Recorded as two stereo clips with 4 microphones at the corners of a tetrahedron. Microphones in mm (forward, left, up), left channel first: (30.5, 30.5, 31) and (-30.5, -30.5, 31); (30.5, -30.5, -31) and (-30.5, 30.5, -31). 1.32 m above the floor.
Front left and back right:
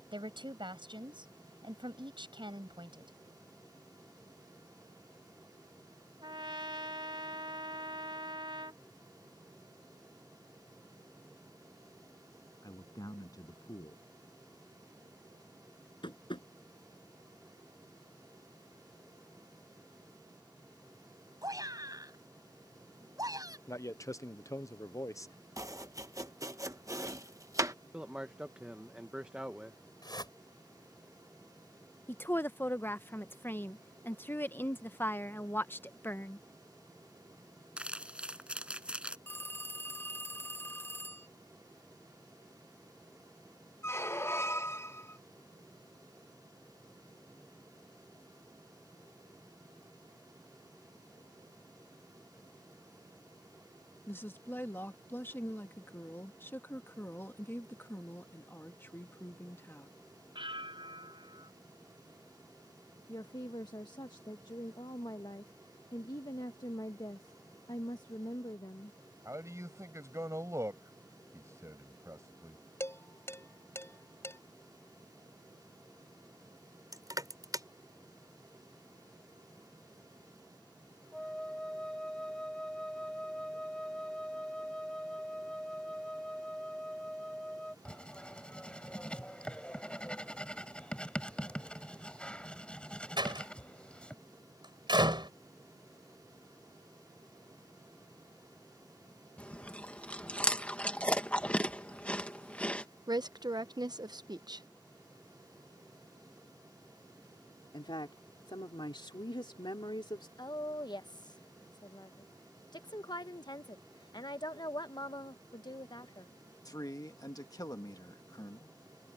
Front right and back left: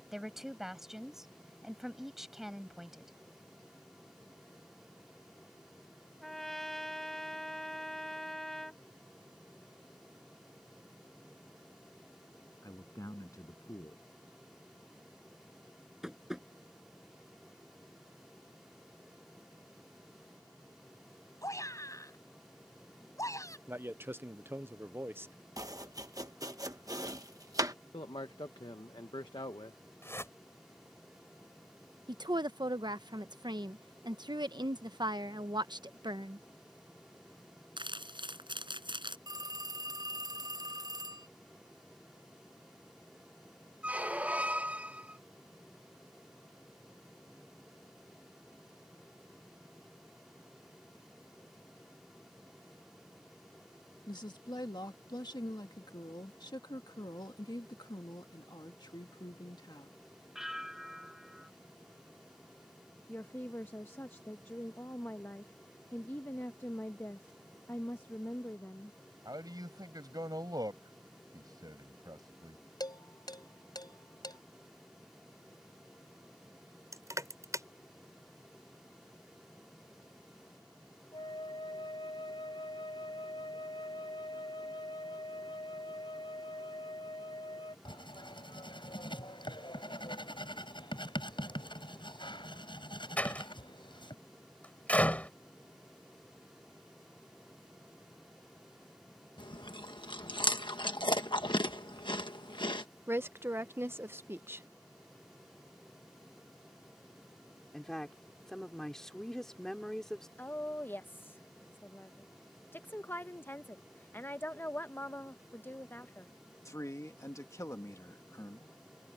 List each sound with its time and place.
0.1 s a woman speaking: 140° right
6.2 s a trumpet: 130° right
12.6 s a man speaking: 5° left
16.0 s tapping: 50° left
21.4 s a shout: 95° right
23.7 s a man speaking: 80° left
25.6 s chopping: 175° left
27.9 s a man speaking: 60° right
30.0 s a whoosh: 15° left
32.1 s a woman speaking: 105° left
37.8 s crumpling: 145° left
39.3 s a phone ringing: 105° left
43.8 s a squeak: 70° left
54.1 s a woman speaking: 20° right
60.4 s a bell: 140° right
63.1 s a woman speaking: 15° left
69.2 s a man speaking: 170° left
72.8 s dishes clattering: 15° right
76.9 s crushing: 175° right
81.1 s a flute: 35° right
87.8 s writing: 35° right
93.2 s a door slam: 120° right
99.4 s chewing: 30° right
103.1 s a woman speaking: 165° right
107.7 s a woman speaking: 40° left
110.4 s a woman speaking: 20° left
116.7 s a man speaking: 5° left